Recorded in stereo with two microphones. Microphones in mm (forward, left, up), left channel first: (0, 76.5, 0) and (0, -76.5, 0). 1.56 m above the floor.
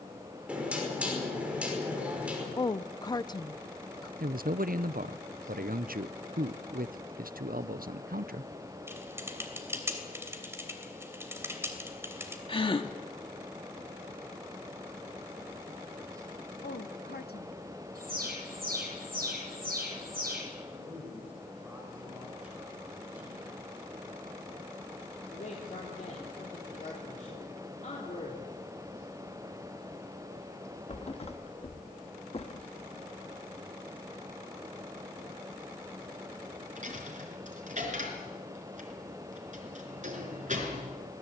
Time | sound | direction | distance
0.5 | knocking | 10° right (ahead or behind) | 5 m
2.6 | a woman speaking | 25° left (ahead or behind) | 0.7 m
4.2 | a man speaking | 65° right (ahead or behind) | 0.6 m
8.9 | typing on a keyboard | 15° right (ahead or behind) | 3 m
12.5 | a gasp | 30° left (ahead or behind) | 1.7 m
16.6 | a woman speaking | 80° left | 1.7 m
17.9 | an alarm | 65° right (ahead or behind) | 6.5 m
20.7 | a man speaking | 10° right (ahead or behind) | 5.5 m
25.3 | a man speaking | 50° left (ahead or behind) | 3 m
30.9 | a thud | 40° left (ahead or behind) | 1.1 m
36.8 | a dropped coin | 50° right (ahead or behind) | 4.5 m